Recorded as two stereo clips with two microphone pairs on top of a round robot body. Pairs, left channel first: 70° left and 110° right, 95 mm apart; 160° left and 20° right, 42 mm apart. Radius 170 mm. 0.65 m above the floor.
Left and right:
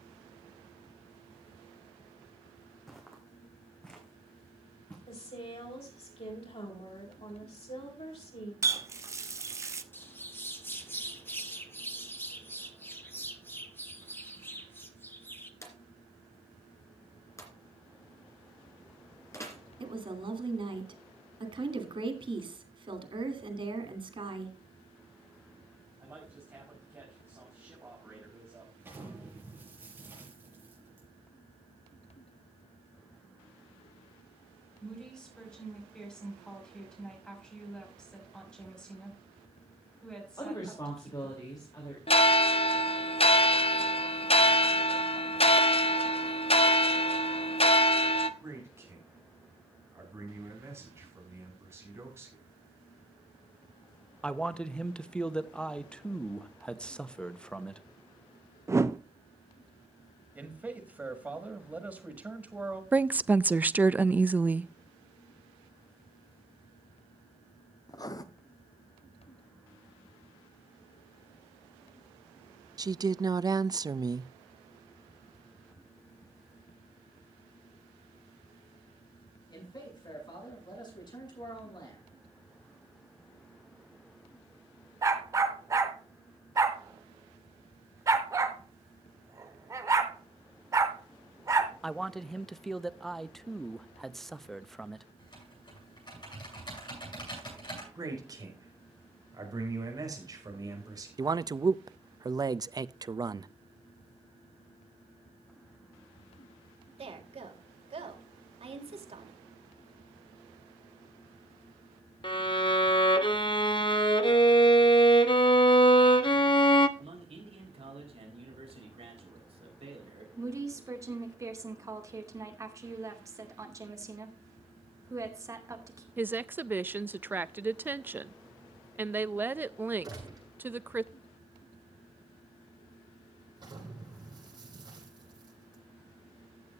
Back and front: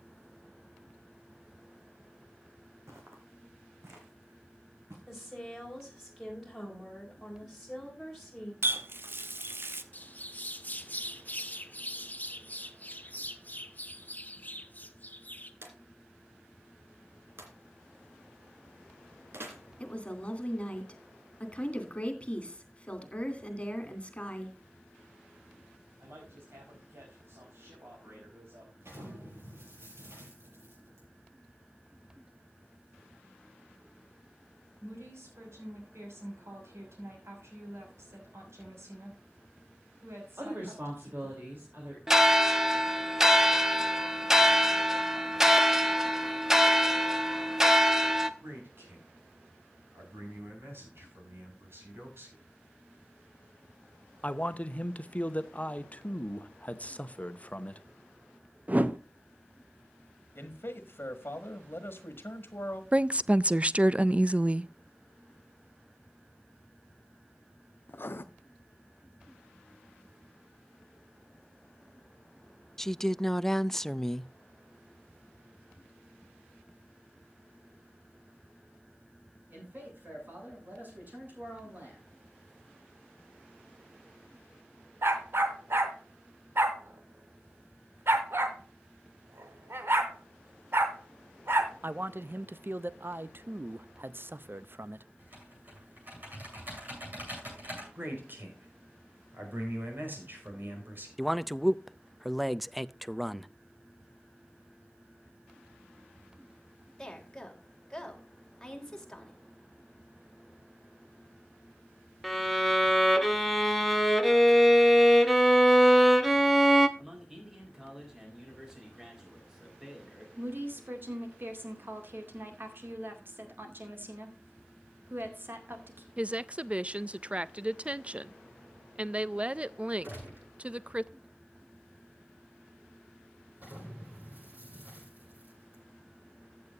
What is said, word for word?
The sails skimmed homeward on a silver sea. It was a lovely night. A kind of gray peace filled earth and air and sky. I might just happen to catch some ship operator who's up. Moody Spurgeon McPherson called here tonight after you left, said Aunt Jamesina, who had other responsibilities, other... Great King, I bring you a message from the Empress Eudoxia. I wanted him to feel that I, too, had suffered from it. In faith, fair father, let us return to our... Frank Spencer stirred uneasily. She did not answer me. In faith, fair father, let us return to our own land. I wanted him to feel that I, too, had suffered from it. Great King, I bring you a message from the Empress. She wanted to whoop. Her legs ached to run. There, go, go. I insist on it. Among Indian college and university graduates, the Baylor... Moody Spurgeon McPherson called here tonight after you left, said Aunt Jamesina, who had sat up to keep... His exhibitions attracted attention, and they led at length to the crit...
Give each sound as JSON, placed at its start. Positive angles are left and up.
{"t": 2.9, "sound": "footsteps", "azimuth_deg": -20, "distance_m": 2.5}
{"t": 5.1, "sound": "a woman speaking", "azimuth_deg": 65, "distance_m": 4.0}
{"t": 8.6, "sound": "a running tap", "azimuth_deg": -50, "distance_m": 1.0}
{"t": 9.9, "sound": "a bird", "azimuth_deg": 130, "distance_m": 1.4}
{"t": 15.6, "sound": "a drawer", "azimuth_deg": 5, "distance_m": 2.5}
{"t": 19.8, "sound": "a woman speaking", "azimuth_deg": -140, "distance_m": 3.0}
{"t": 26.0, "sound": "a man speaking", "azimuth_deg": -45, "distance_m": 5.0}
{"t": 28.8, "sound": "an explosion", "azimuth_deg": -45, "distance_m": 6.5}
{"t": 34.8, "sound": "a woman speaking", "azimuth_deg": -15, "distance_m": 6.0}
{"t": 40.4, "sound": "a woman speaking", "azimuth_deg": 15, "distance_m": 3.5}
{"t": 42.1, "sound": "a bell", "azimuth_deg": 60, "distance_m": 1.0}
{"t": 48.4, "sound": "a man speaking", "azimuth_deg": -45, "distance_m": 6.0}
{"t": 54.2, "sound": "a man speaking", "azimuth_deg": 140, "distance_m": 1.1}
{"t": 58.7, "sound": "a whoosh", "azimuth_deg": -60, "distance_m": 0.9}
{"t": 60.4, "sound": "a man speaking", "azimuth_deg": 175, "distance_m": 1.8}
{"t": 62.9, "sound": "a woman speaking", "azimuth_deg": -50, "distance_m": 0.6}
{"t": 67.9, "sound": "writing", "azimuth_deg": 120, "distance_m": 0.5}
{"t": 72.8, "sound": "a woman speaking", "azimuth_deg": -135, "distance_m": 0.5}
{"t": 79.5, "sound": "a man speaking", "azimuth_deg": 25, "distance_m": 8.0}
{"t": 85.0, "sound": "a dog barking", "azimuth_deg": -55, "distance_m": 0.6}
{"t": 91.8, "sound": "a man speaking", "azimuth_deg": -15, "distance_m": 0.7}
{"t": 95.2, "sound": "typing on a keyboard", "azimuth_deg": 25, "distance_m": 9.0}
{"t": 98.0, "sound": "a man speaking", "azimuth_deg": -60, "distance_m": 5.0}
{"t": 101.2, "sound": "a man speaking", "azimuth_deg": -115, "distance_m": 0.6}
{"t": 107.0, "sound": "a woman speaking", "azimuth_deg": -125, "distance_m": 2.5}
{"t": 112.2, "sound": "a violin", "azimuth_deg": 70, "distance_m": 1.4}
{"t": 117.0, "sound": "a man speaking", "azimuth_deg": -100, "distance_m": 4.5}
{"t": 120.4, "sound": "a woman speaking", "azimuth_deg": -55, "distance_m": 2.5}
{"t": 126.2, "sound": "a woman speaking", "azimuth_deg": -60, "distance_m": 0.6}
{"t": 130.0, "sound": "a gunshot", "azimuth_deg": -60, "distance_m": 8.5}
{"t": 133.6, "sound": "an explosion", "azimuth_deg": -65, "distance_m": 8.0}